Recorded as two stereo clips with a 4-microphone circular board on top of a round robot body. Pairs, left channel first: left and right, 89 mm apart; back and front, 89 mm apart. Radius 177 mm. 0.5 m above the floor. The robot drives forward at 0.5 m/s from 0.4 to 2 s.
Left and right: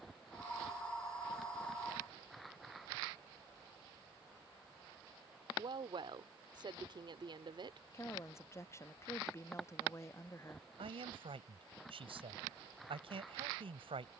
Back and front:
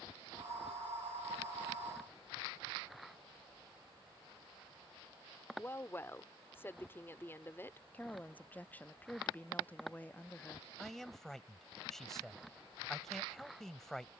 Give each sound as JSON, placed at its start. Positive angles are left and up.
{"t": 5.6, "sound": "a woman speaking", "azimuth_deg": -115}
{"t": 7.9, "sound": "a woman speaking", "azimuth_deg": 120}
{"t": 10.8, "sound": "a man speaking", "azimuth_deg": -95}